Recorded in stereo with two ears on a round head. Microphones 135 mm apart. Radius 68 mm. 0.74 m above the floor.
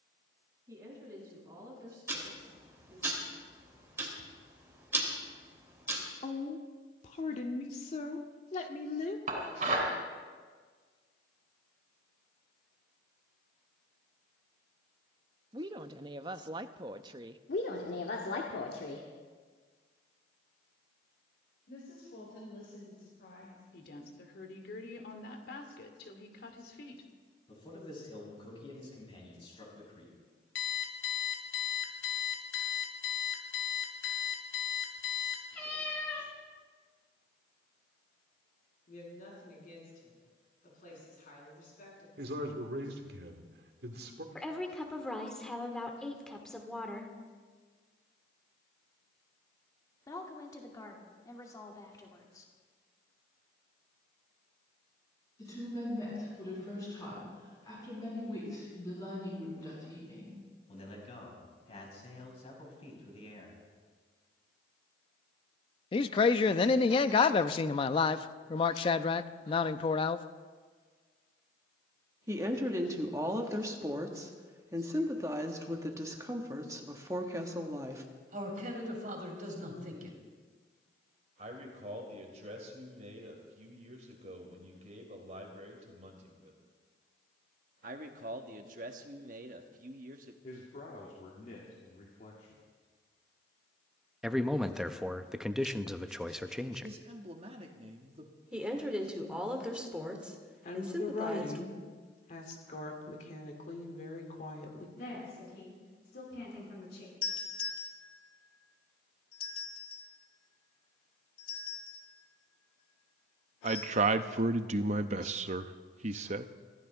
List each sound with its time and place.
0.7 s a woman speaking: 20° right (ahead or behind), 6.5 m
2.1 s ticking: 15° right (ahead or behind), 3 m
6.2 s a woman speaking: 45° left (ahead or behind), 1.3 m
9.3 s dishes clattering: 50° right (ahead or behind), 3.5 m
15.5 s a woman speaking: 25° right (ahead or behind), 0.6 m
17.5 s a woman speaking: 70° left (ahead or behind), 1.5 m
21.7 s a woman speaking: 70° left (ahead or behind), 3.5 m
23.7 s a woman speaking: 70° left (ahead or behind), 2 m
27.5 s a man speaking: 30° left (ahead or behind), 6.5 m
30.6 s an alarm clock: 75° left (ahead or behind), 2 m
35.5 s a cat meowing: 10° left (ahead or behind), 4 m
38.9 s a woman speaking: 55° left (ahead or behind), 9 m
42.2 s a man speaking: 70° right (ahead or behind), 1.9 m
44.4 s a woman speaking: 5° left (ahead or behind), 1.9 m
50.1 s a woman speaking: 20° left (ahead or behind), 2 m
55.4 s a woman speaking: 20° left (ahead or behind), 9 m
60.7 s a man speaking: 40° left (ahead or behind), 5 m
65.9 s a man speaking: 35° left (ahead or behind), 0.6 m
72.3 s a woman speaking: 20° right (ahead or behind), 1.4 m
78.3 s a man speaking: 50° right (ahead or behind), 3.5 m
81.4 s a man speaking: 45° right (ahead or behind), 3 m
87.8 s a man speaking: 50° right (ahead or behind), 1.3 m
90.4 s a man speaking: 50° left (ahead or behind), 2 m
94.2 s a man speaking: centre (ahead or behind), 0.6 m
96.8 s a man speaking: 35° right (ahead or behind), 1.6 m
98.5 s a woman speaking: 5° right (ahead or behind), 2 m
100.7 s a woman speaking: 50° left (ahead or behind), 2.5 m
105.0 s a woman speaking: 70° left (ahead or behind), 8 m
107.2 s a doorbell: 35° left (ahead or behind), 2.5 m
113.6 s a man speaking: 45° right (ahead or behind), 0.6 m